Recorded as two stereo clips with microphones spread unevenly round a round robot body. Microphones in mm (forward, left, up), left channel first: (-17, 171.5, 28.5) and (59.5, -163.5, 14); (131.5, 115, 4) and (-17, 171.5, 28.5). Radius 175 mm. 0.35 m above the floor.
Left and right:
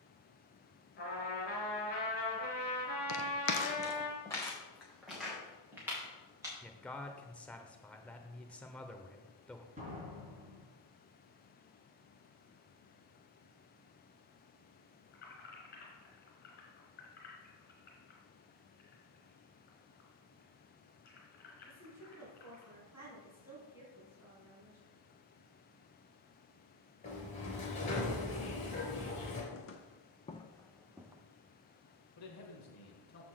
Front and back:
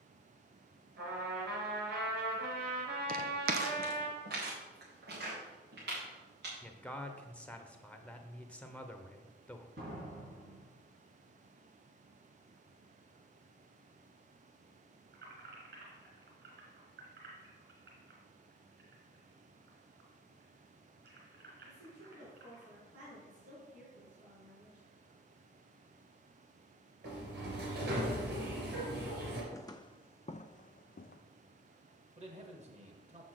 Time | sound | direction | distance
1.0 | a trumpet | 165° left | 3 m
3.1 | footsteps | 145° left | 1.1 m
6.6 | a man speaking | 15° left | 0.8 m
9.8 | a door slam | 145° right | 4 m
15.1 | keys jangling | 165° left | 3 m
21.7 | a woman speaking | 160° right | 3 m
27.0 | a sliding door | 175° left | 3.5 m
29.5 | footsteps | 55° left | 1.0 m
32.2 | a man speaking | 120° left | 1.5 m